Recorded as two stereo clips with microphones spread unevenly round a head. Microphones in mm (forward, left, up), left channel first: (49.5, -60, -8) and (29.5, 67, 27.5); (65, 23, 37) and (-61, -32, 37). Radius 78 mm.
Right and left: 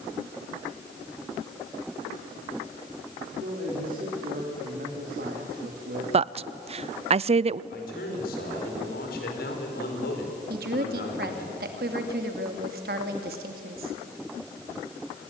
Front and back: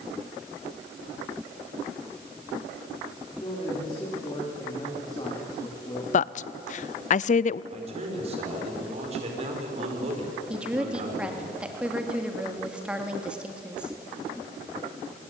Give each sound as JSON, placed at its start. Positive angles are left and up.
{"t": 3.4, "sound": "a man speaking", "azimuth_deg": 85, "distance_m": 4.5}
{"t": 6.1, "sound": "a woman speaking", "azimuth_deg": 50, "distance_m": 0.5}
{"t": 7.7, "sound": "a man speaking", "azimuth_deg": -110, "distance_m": 5.0}
{"t": 10.5, "sound": "a woman speaking", "azimuth_deg": 120, "distance_m": 2.5}